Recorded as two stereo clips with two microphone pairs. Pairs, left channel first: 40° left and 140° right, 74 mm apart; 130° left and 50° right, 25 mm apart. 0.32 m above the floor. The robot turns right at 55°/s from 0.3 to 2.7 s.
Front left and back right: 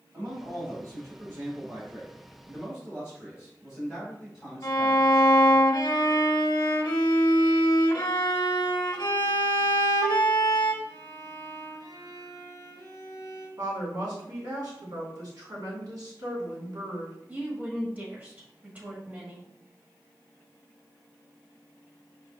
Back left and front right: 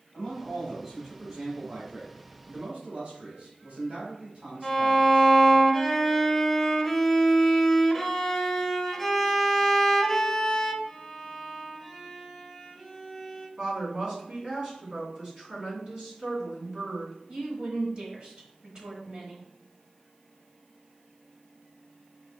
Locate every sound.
0.1 s a man speaking: 160° left, 2.0 m; by 5.6 s 65° right, 2.0 m
4.6 s a violin: 40° left, 0.8 m
10.8 s a violin: 145° right, 2 m
13.6 s a woman speaking: 115° right, 2.5 m
17.3 s a woman speaking: 85° right, 1.6 m